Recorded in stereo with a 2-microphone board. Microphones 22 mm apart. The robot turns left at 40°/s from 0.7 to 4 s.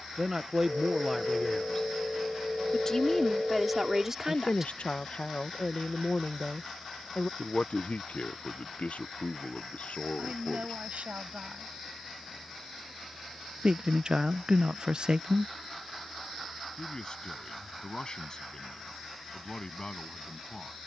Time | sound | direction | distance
0.2 | a man speaking | 165° right | ?
2.7 | a woman speaking | 30° left | ?
4.3 | a woman speaking | 70° left (ahead or behind) | ?
7.4 | a man speaking | 75° left (ahead or behind) | ?
10.2 | a woman speaking | 60° right (ahead or behind) | ?
13.6 | a man speaking | 35° right (ahead or behind) | ?
16.8 | a man speaking | 35° left (ahead or behind) | ?